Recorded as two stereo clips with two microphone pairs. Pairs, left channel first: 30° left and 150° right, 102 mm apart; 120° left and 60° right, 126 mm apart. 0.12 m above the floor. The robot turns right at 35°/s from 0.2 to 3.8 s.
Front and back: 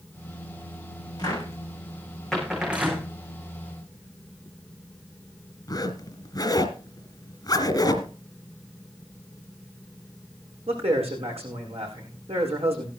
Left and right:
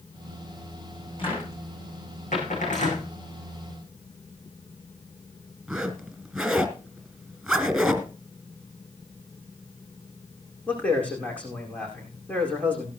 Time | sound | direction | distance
1.2 | a cupboard door | 75° left | 7 m
5.7 | a zipper | 25° left | 2 m
10.7 | a man speaking | 160° right | 9 m